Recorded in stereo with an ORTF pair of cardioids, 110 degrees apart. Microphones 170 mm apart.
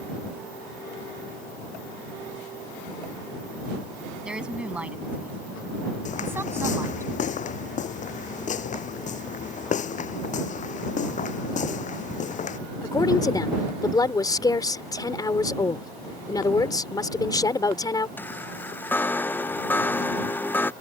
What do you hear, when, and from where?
4.2 s a woman speaking: 5° right; by 7.0 s 15° right
6.0 s footsteps: 50° left
12.8 s a woman speaking: 20° left
18.2 s a chime: 10° left